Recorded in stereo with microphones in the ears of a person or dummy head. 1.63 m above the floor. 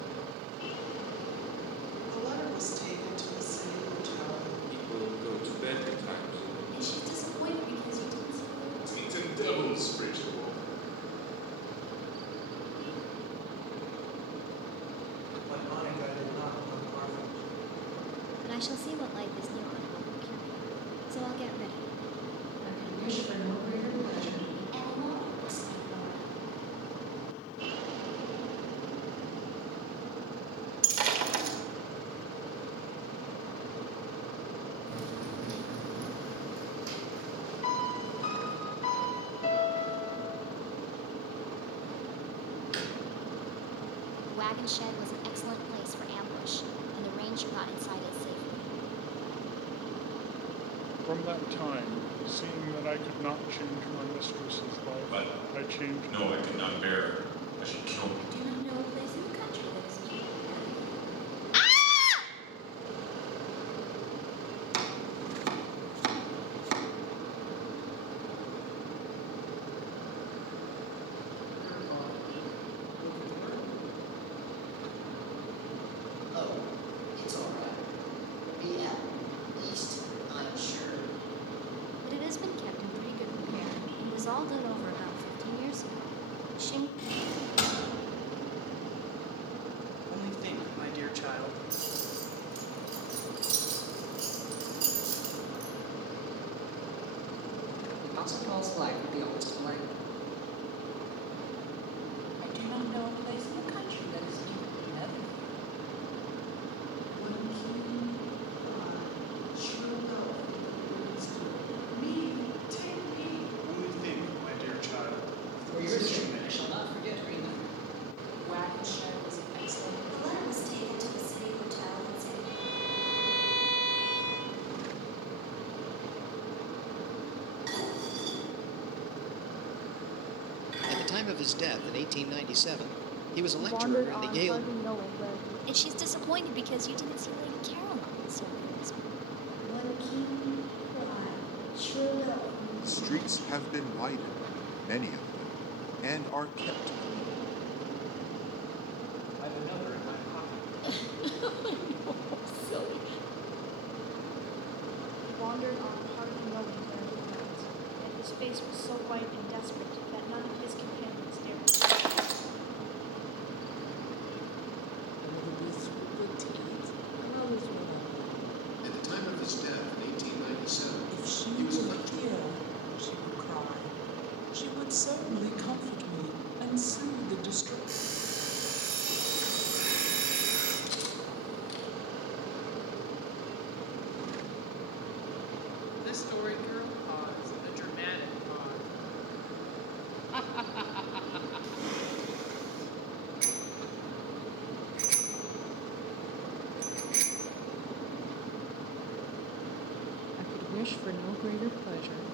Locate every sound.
2.1 s a woman speaking: 75° right (ahead or behind), 6.5 m
4.7 s a man speaking: 10° right (ahead or behind), 4 m
6.7 s a woman speaking: 85° left, 5 m
8.9 s a man speaking: 25° left (ahead or behind), 5 m
15.5 s a man speaking: 65° right (ahead or behind), 7 m
18.4 s a woman speaking: centre (ahead or behind), 0.8 m
22.6 s a woman speaking: 70° right (ahead or behind), 9.5 m
24.7 s a woman speaking: 70° right (ahead or behind), 8 m
30.8 s breaking glass: 45° right (ahead or behind), 2.5 m
34.9 s running footsteps: 60° right (ahead or behind), 3 m; by 38.5 s 75° right (ahead or behind), 7 m
37.6 s a piano: 40° left (ahead or behind), 1.8 m
42.7 s a thud: 50° right (ahead or behind), 3.5 m
44.3 s a woman speaking: 60° right (ahead or behind), 0.7 m
51.1 s a man speaking: 10° right (ahead or behind), 0.8 m
55.1 s a man speaking: 75° right (ahead or behind), 8 m
58.2 s a woman speaking: 55° right (ahead or behind), 3.5 m
61.5 s a scream: 80° left, 0.6 m
64.7 s chopping: 50° right (ahead or behind), 1.9 m
71.6 s a man speaking: 80° left, 4 m
76.3 s a man speaking: 60° right (ahead or behind), 7 m
82.1 s a woman speaking: 60° right (ahead or behind), 1.3 m
87.0 s a drawer: 45° left (ahead or behind), 3 m
90.1 s a man speaking: 75° right (ahead or behind), 2 m
91.7 s keys jangling: 50° right (ahead or behind), 4.5 m
98.0 s a man speaking: 55° right (ahead or behind), 4 m
102.4 s a woman speaking: 25° right (ahead or behind), 3 m
107.1 s a woman speaking: 80° left, 3.5 m
113.7 s a man speaking: 60° right (ahead or behind), 5 m
115.7 s a man speaking: 45° right (ahead or behind), 7 m
118.4 s a woman speaking: 70° right (ahead or behind), 5 m
120.1 s a woman speaking: 90° right, 7.5 m
122.5 s a violin: 30° left (ahead or behind), 4.5 m
127.7 s dishes clattering: 65° right (ahead or behind), 7.5 m
130.9 s a man speaking: 45° right (ahead or behind), 0.6 m
133.6 s a woman speaking: 10° left (ahead or behind), 0.5 m
135.7 s a woman speaking: 70° right (ahead or behind), 0.6 m
139.6 s a woman speaking: 35° left (ahead or behind), 1.8 m
142.8 s a man speaking: 15° left (ahead or behind), 0.5 m
149.4 s a man speaking: 20° left (ahead or behind), 3 m
150.8 s a giggle: 25° left (ahead or behind), 1.1 m
155.3 s a woman speaking: 25° right (ahead or behind), 2.0 m
161.7 s breaking glass: 10° right (ahead or behind), 1.3 m
165.2 s a woman speaking: 60° left (ahead or behind), 1.0 m
168.8 s a man speaking: 75° left (ahead or behind), 3.5 m
171.1 s a woman speaking: 80° right, 1.8 m
177.9 s an alarm clock: 70° right (ahead or behind), 5.5 m
180.9 s cutlery clinking: 60° left (ahead or behind), 1.5 m
186.0 s a woman speaking: 60° left (ahead or behind), 1.4 m
190.3 s laughter: 5° left (ahead or behind), 2 m
191.6 s a cough: 70° right (ahead or behind), 7.5 m
193.4 s a bicycle bell: 50° right (ahead or behind), 2.5 m
200.4 s a woman speaking: 15° right (ahead or behind), 0.6 m